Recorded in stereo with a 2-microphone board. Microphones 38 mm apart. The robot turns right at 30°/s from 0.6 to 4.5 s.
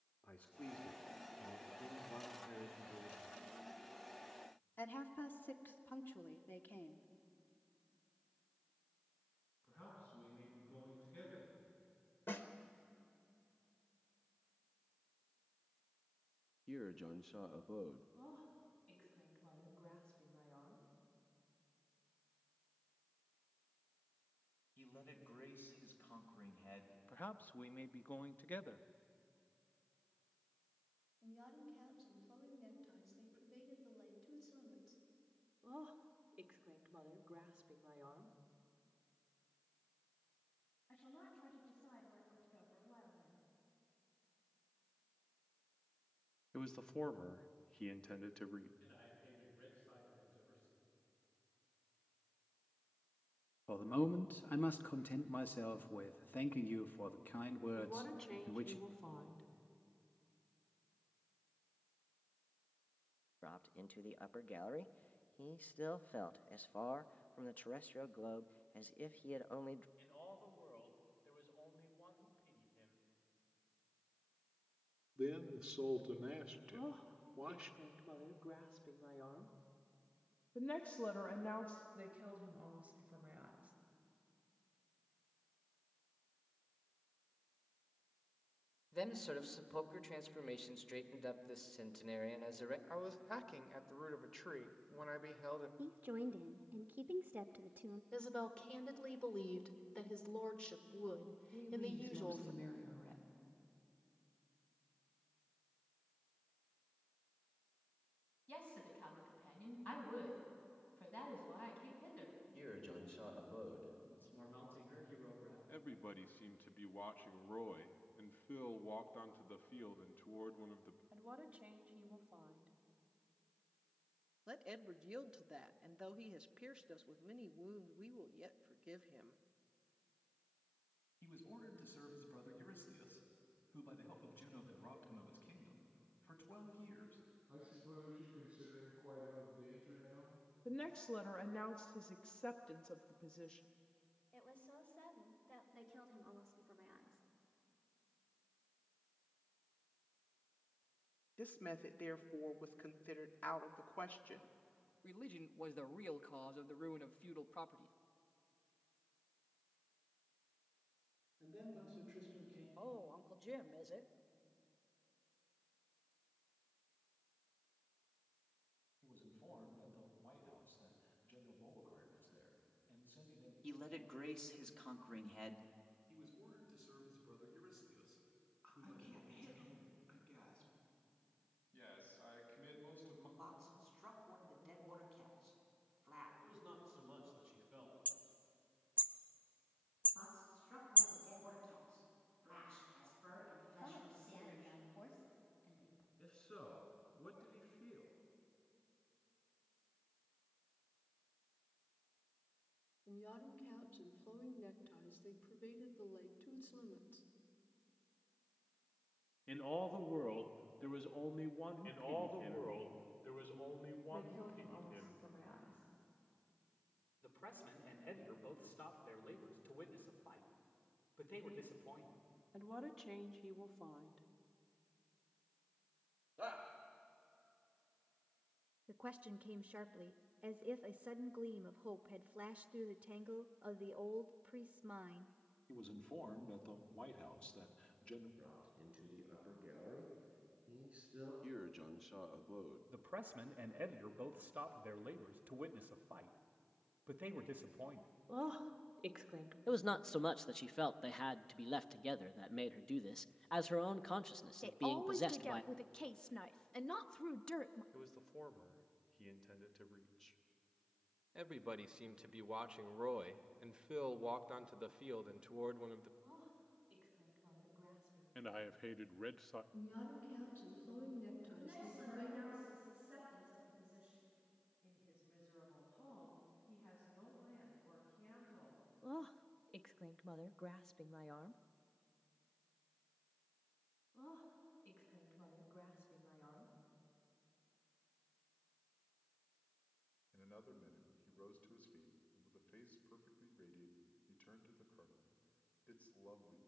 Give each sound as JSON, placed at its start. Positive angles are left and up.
{"t": 0.2, "sound": "a man speaking", "azimuth_deg": 65, "distance_m": 1.6}
{"t": 4.8, "sound": "a woman speaking", "side_deg": 65, "distance_m": 1.5}
{"t": 9.6, "sound": "a man speaking", "side_deg": 55, "distance_m": 8.0}
{"t": 12.3, "sound": "a snare drum", "side_deg": 85, "distance_m": 1.3}
{"t": 16.7, "sound": "a man speaking", "side_deg": 10, "distance_m": 0.6}
{"t": 18.1, "sound": "a woman speaking", "side_deg": 25, "distance_m": 6.5}
{"t": 24.8, "sound": "a man speaking", "side_deg": 75, "distance_m": 3.0}
{"t": 27.1, "sound": "a man speaking", "side_deg": 50, "distance_m": 0.7}
{"t": 31.2, "sound": "a woman speaking", "side_deg": 5, "distance_m": 5.5}
{"t": 35.6, "sound": "a woman speaking", "side_deg": -20, "distance_m": 1.4}
{"t": 40.9, "sound": "a woman speaking", "side_deg": 70, "distance_m": 5.0}
{"t": 46.5, "sound": "a man speaking", "side_deg": 20, "distance_m": 0.9}
{"t": 48.8, "sound": "a man speaking", "side_deg": 35, "distance_m": 8.5}
{"t": 53.7, "sound": "a man speaking", "side_deg": 60, "distance_m": 0.7}
{"t": 57.8, "sound": "a woman speaking", "side_deg": 20, "distance_m": 2.5}
{"t": 63.4, "sound": "a man speaking", "side_deg": 45, "distance_m": 0.5}
{"t": 70.0, "sound": "a man speaking", "side_deg": 70, "distance_m": 3.0}
{"t": 75.2, "sound": "a man speaking", "side_deg": -15, "distance_m": 1.4}
{"t": 76.7, "sound": "a woman speaking", "side_deg": 35, "distance_m": 1.3}
{"t": 80.5, "sound": "a woman speaking", "side_deg": 45, "distance_m": 1.2}
{"t": 82.0, "sound": "a woman speaking", "side_deg": -35, "distance_m": 4.0}
{"t": 88.9, "sound": "a man speaking", "side_deg": 10, "distance_m": 1.2}
{"t": 92.9, "sound": "a man speaking", "side_deg": 10, "distance_m": 1.1}
{"t": 95.8, "sound": "a woman speaking", "side_deg": -45, "distance_m": 0.7}
{"t": 98.1, "sound": "a woman speaking", "side_deg": 25, "distance_m": 2.0}
{"t": 101.5, "sound": "a woman speaking", "side_deg": 55, "distance_m": 3.0}
{"t": 108.5, "sound": "a woman speaking", "side_deg": 40, "distance_m": 6.0}
{"t": 112.5, "sound": "a man speaking", "side_deg": 20, "distance_m": 3.5}
{"t": 114.1, "sound": "a man speaking", "side_deg": 60, "distance_m": 8.5}
{"t": 115.7, "sound": "a man speaking", "side_deg": 60, "distance_m": 0.9}
{"t": 121.1, "sound": "a woman speaking", "side_deg": -30, "distance_m": 1.9}
{"t": 124.5, "sound": "a woman speaking", "side_deg": -20, "distance_m": 0.7}
{"t": 131.2, "sound": "a man speaking", "side_deg": 75, "distance_m": 4.0}
{"t": 137.5, "sound": "a man speaking", "side_deg": -35, "distance_m": 7.0}
{"t": 140.7, "sound": "a woman speaking", "side_deg": 25, "distance_m": 1.0}
{"t": 144.3, "sound": "a woman speaking", "side_deg": 35, "distance_m": 3.0}
{"t": 145.7, "sound": "a woman speaking", "side_deg": 5, "distance_m": 2.0}
{"t": 151.4, "sound": "a woman speaking", "side_deg": 50, "distance_m": 1.2}
{"t": 155.0, "sound": "a man speaking", "side_deg": 35, "distance_m": 0.7}
{"t": 161.4, "sound": "a man speaking", "side_deg": 0, "distance_m": 10.0}
{"t": 162.8, "sound": "a woman speaking", "side_deg": 0, "distance_m": 0.8}
{"t": 169.0, "sound": "a man speaking", "side_deg": 60, "distance_m": 5.5}
{"t": 173.6, "sound": "a man speaking", "side_deg": 15, "distance_m": 1.8}
{"t": 176.1, "sound": "a man speaking", "side_deg": 0, "distance_m": 8.0}
{"t": 178.6, "sound": "a woman speaking", "side_deg": 25, "distance_m": 8.0}
{"t": 181.7, "sound": "a man speaking", "side_deg": 50, "distance_m": 6.0}
{"t": 183.4, "sound": "a woman speaking", "side_deg": 0, "distance_m": 6.5}
{"t": 186.4, "sound": "a man speaking", "side_deg": -10, "distance_m": 4.5}
{"t": 188.1, "sound": "hammering", "side_deg": -50, "distance_m": 0.8}
{"t": 190.2, "sound": "a woman speaking", "side_deg": 20, "distance_m": 9.5}
{"t": 193.8, "sound": "a woman speaking", "side_deg": 75, "distance_m": 4.0}
{"t": 196.2, "sound": "a man speaking", "side_deg": 30, "distance_m": 6.5}
{"t": 203.1, "sound": "a woman speaking", "side_deg": 60, "distance_m": 2.0}
{"t": 209.5, "sound": "a man speaking", "side_deg": 25, "distance_m": 1.1}
{"t": 211.8, "sound": "a man speaking", "side_deg": 50, "distance_m": 3.0}
{"t": 214.1, "sound": "a woman speaking", "side_deg": 75, "distance_m": 3.0}
{"t": 217.2, "sound": "a man speaking", "side_deg": 55, "distance_m": 3.0}
{"t": 222.5, "sound": "a woman speaking", "side_deg": 5, "distance_m": 1.3}
{"t": 226.4, "sound": "a shout", "side_deg": -30, "distance_m": 1.6}
{"t": 228.9, "sound": "a woman speaking", "side_deg": -35, "distance_m": 0.6}
{"t": 235.7, "sound": "a man speaking", "side_deg": 30, "distance_m": 1.9}
{"t": 238.4, "sound": "a man speaking", "side_deg": -30, "distance_m": 7.5}
{"t": 241.4, "sound": "a man speaking", "side_deg": 0, "distance_m": 1.2}
{"t": 242.9, "sound": "a man speaking", "side_deg": -55, "distance_m": 0.8}
{"t": 248.3, "sound": "a woman speaking", "side_deg": -15, "distance_m": 1.2}
{"t": 249.7, "sound": "a man speaking", "side_deg": 15, "distance_m": 0.5}
{"t": 254.6, "sound": "a woman speaking", "side_deg": 20, "distance_m": 0.7}
{"t": 257.9, "sound": "a man speaking", "side_deg": 10, "distance_m": 1.1}
{"t": 261.4, "sound": "a man speaking", "side_deg": -25, "distance_m": 0.8}
{"t": 266.2, "sound": "a woman speaking", "side_deg": -10, "distance_m": 6.5}
{"t": 268.4, "sound": "a man speaking", "side_deg": 10, "distance_m": 0.6}
{"t": 269.7, "sound": "a woman speaking", "side_deg": 80, "distance_m": 9.5}
{"t": 271.6, "sound": "a woman speaking", "side_deg": -20, "distance_m": 9.0}
{"t": 274.8, "sound": "a woman speaking", "side_deg": 80, "distance_m": 7.5}
{"t": 279.0, "sound": "a woman speaking", "side_deg": 15, "distance_m": 0.6}
{"t": 284.1, "sound": "a woman speaking", "side_deg": 80, "distance_m": 6.0}
{"t": 290.3, "sound": "a man speaking", "side_deg": 45, "distance_m": 2.5}